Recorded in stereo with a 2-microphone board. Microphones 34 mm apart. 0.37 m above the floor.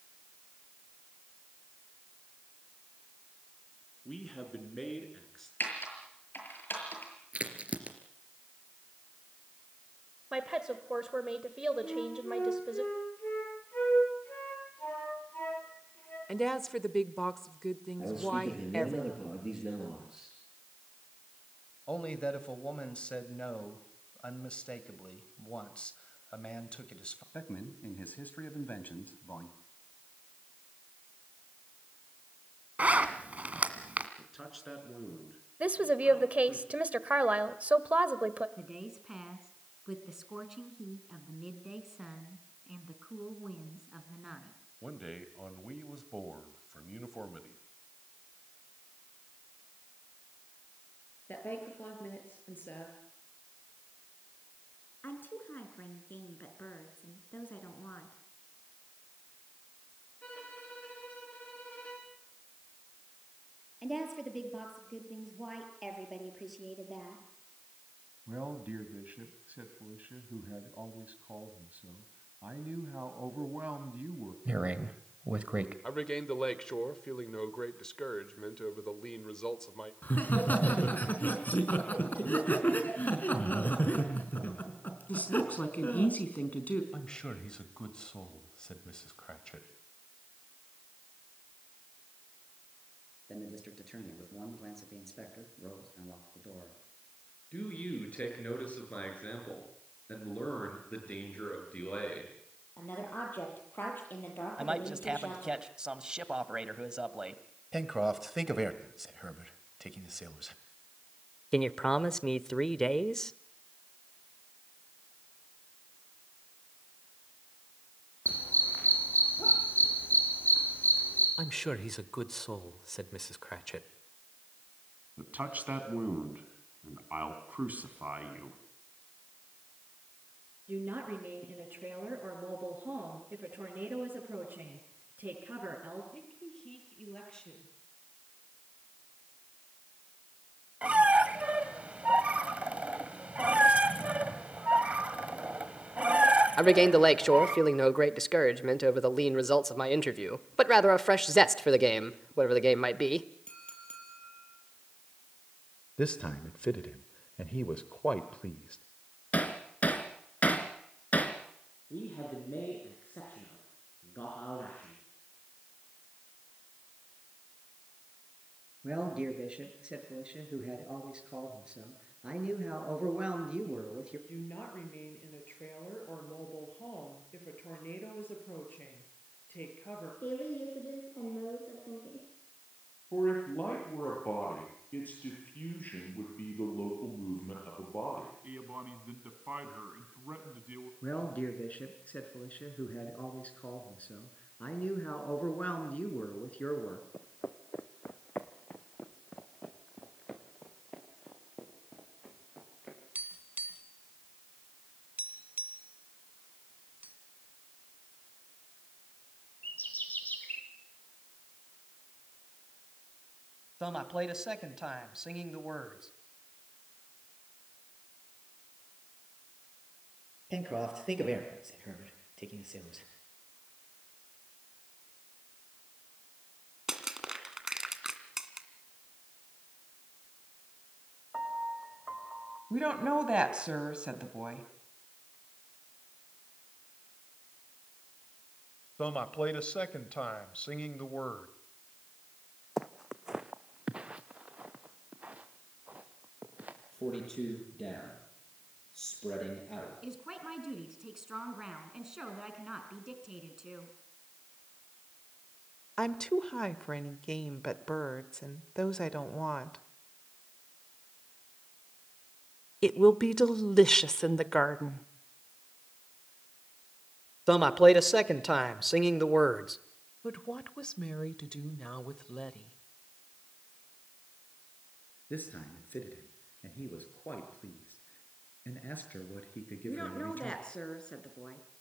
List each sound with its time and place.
4.0 s a man speaking: 15° left (ahead or behind), 5.5 m
5.6 s typing on a keyboard: 75° left (ahead or behind), 7 m
7.3 s a crack: 40° right (ahead or behind), 3 m
10.3 s a woman speaking: 25° right (ahead or behind), 1.7 m
11.8 s a flute: 65° left (ahead or behind), 9.5 m
16.3 s a woman speaking: 10° left (ahead or behind), 1.0 m
18.0 s a man speaking: 20° right (ahead or behind), 8 m
21.9 s a man speaking: 35° left (ahead or behind), 2.0 m
27.3 s a man speaking: 60° left (ahead or behind), 2.5 m
32.8 s a zipper: 45° right (ahead or behind), 1.9 m
34.2 s a man speaking: 5° right (ahead or behind), 6 m
35.6 s a woman speaking: 45° right (ahead or behind), 1.4 m
38.6 s a woman speaking: 15° right (ahead or behind), 3.5 m
44.8 s a man speaking: centre (ahead or behind), 2 m
51.3 s a woman speaking: 75° left (ahead or behind), 9 m
55.0 s a woman speaking: 75° left (ahead or behind), 4.5 m
60.2 s a violin: 50° left (ahead or behind), 9.5 m
63.8 s a woman speaking: centre (ahead or behind), 6.5 m
68.3 s a man speaking: 55° right (ahead or behind), 2 m
74.5 s a man speaking: 40° right (ahead or behind), 1.7 m
75.8 s a man speaking: 20° left (ahead or behind), 1.4 m
80.0 s laughter: 65° left (ahead or behind), 4.5 m
85.1 s a woman speaking: 50° left (ahead or behind), 4.5 m
86.9 s a man speaking: 25° left (ahead or behind), 2.0 m
93.3 s a man speaking: 10° left (ahead or behind), 6 m
97.5 s a man speaking: 45° left (ahead or behind), 7.5 m
102.8 s a woman speaking: 85° left, 9 m
104.6 s a man speaking: 25° right (ahead or behind), 1.7 m
107.7 s a man speaking: 5° right (ahead or behind), 1.9 m
111.5 s a man speaking: 15° left (ahead or behind), 0.8 m
118.2 s a dog barking: 85° left, 6.5 m
121.4 s a man speaking: 10° left (ahead or behind), 1.1 m
125.2 s a man speaking: 55° right (ahead or behind), 4 m
130.7 s a woman speaking: 75° right (ahead or behind), 6.5 m
136.1 s a woman speaking: 25° left (ahead or behind), 9 m
140.8 s a squeak: 45° right (ahead or behind), 1.6 m
146.6 s a man speaking: 10° left (ahead or behind), 0.8 m
153.5 s a clink: 35° left (ahead or behind), 4.5 m
156.0 s a man speaking: 40° left (ahead or behind), 1.1 m
159.3 s hammering: 50° left (ahead or behind), 2.5 m
161.9 s a man speaking: 75° left (ahead or behind), 6.5 m
168.8 s a man speaking: 30° right (ahead or behind), 6 m
174.3 s a woman speaking: 75° left (ahead or behind), 7.5 m
180.2 s a woman speaking: 75° left (ahead or behind), 6.5 m
183.1 s a man speaking: 60° left (ahead or behind), 8.5 m
188.4 s a man speaking: 55° right (ahead or behind), 3 m
191.0 s a man speaking: 50° left (ahead or behind), 4.5 m
197.1 s footsteps: 70° left (ahead or behind), 1.8 m; by 203.0 s 5° left (ahead or behind), 7 m
203.2 s tapping: 60° right (ahead or behind), 2.5 m
209.6 s a bird: 65° left (ahead or behind), 3.5 m
213.8 s a man speaking: 15° right (ahead or behind), 2 m
220.5 s a man speaking: 15° right (ahead or behind), 7 m
226.9 s crushing: 15° right (ahead or behind), 2 m
231.3 s a piano: 20° right (ahead or behind), 1.2 m
232.7 s a woman speaking: 30° right (ahead or behind), 2.5 m
239.0 s a man speaking: 35° left (ahead or behind), 1.6 m
242.8 s footsteps: 5° left (ahead or behind), 0.8 m; by 246.8 s 55° right (ahead or behind), 3.5 m
246.9 s a man speaking: 30° left (ahead or behind), 10 m
250.0 s a woman speaking: 15° right (ahead or behind), 4 m
256.0 s a woman speaking: 25° left (ahead or behind), 1.0 m
262.8 s a woman speaking: 20° left (ahead or behind), 0.9 m
267.5 s a man speaking: centre (ahead or behind), 1.1 m
270.2 s a woman speaking: 25° left (ahead or behind), 1.2 m
275.3 s a man speaking: 65° left (ahead or behind), 5 m
279.9 s a woman speaking: 25° left (ahead or behind), 4 m